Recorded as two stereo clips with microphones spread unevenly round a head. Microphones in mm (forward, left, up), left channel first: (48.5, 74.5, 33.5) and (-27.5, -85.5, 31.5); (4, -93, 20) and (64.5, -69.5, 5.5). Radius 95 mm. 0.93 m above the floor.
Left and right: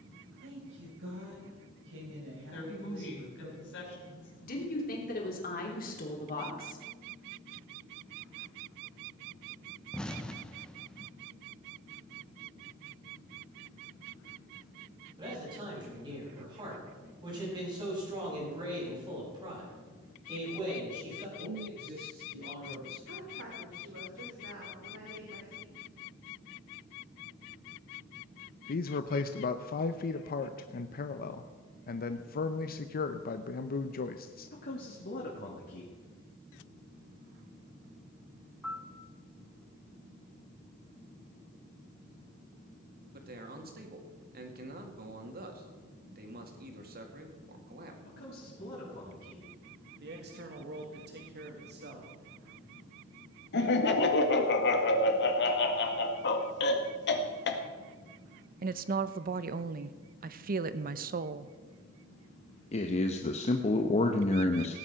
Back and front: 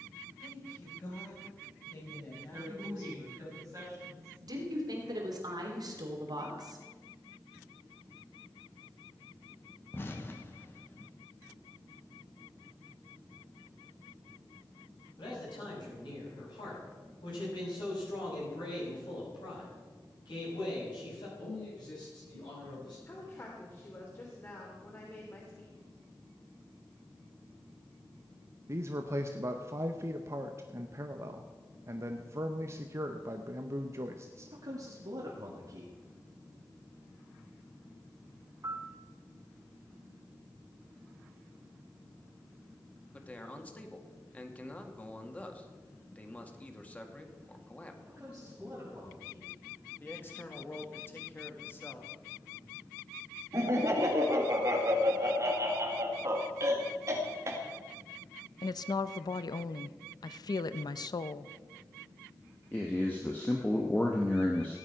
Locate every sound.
0.4 s a woman speaking: 135° right, 7 m
2.5 s a woman speaking: 95° left, 5.5 m
4.4 s a woman speaking: 25° left, 3 m
9.9 s an explosion: 145° left, 1.0 m
15.2 s a man speaking: 175° left, 7 m
21.4 s a man speaking: 155° right, 8.5 m
23.1 s a woman speaking: 110° right, 2.5 m
28.7 s a man speaking: 45° left, 0.6 m
34.5 s a man speaking: 35° left, 2 m
38.6 s a piano: 25° right, 2 m
43.1 s a man speaking: 85° right, 2 m
48.0 s a man speaking: 105° left, 6.5 m
50.0 s a man speaking: 100° right, 1.7 m
53.5 s laughter: 65° left, 2.0 m
58.6 s a woman speaking: 145° right, 0.6 m
62.7 s a man speaking: 120° left, 0.8 m